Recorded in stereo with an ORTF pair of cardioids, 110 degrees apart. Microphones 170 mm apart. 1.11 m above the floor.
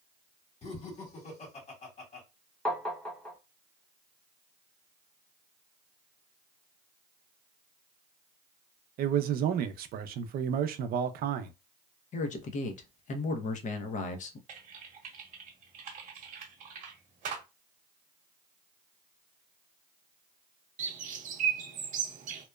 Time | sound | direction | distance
0.6 | laughter | 40° left | 1.7 m
2.6 | tapping | 5° left | 0.9 m
9.0 | a man speaking | 65° right | 0.5 m
12.1 | a man speaking | 45° left | 0.7 m
14.5 | typing on a keyboard | 55° right | 1.0 m
20.8 | a bird | 50° right | 0.7 m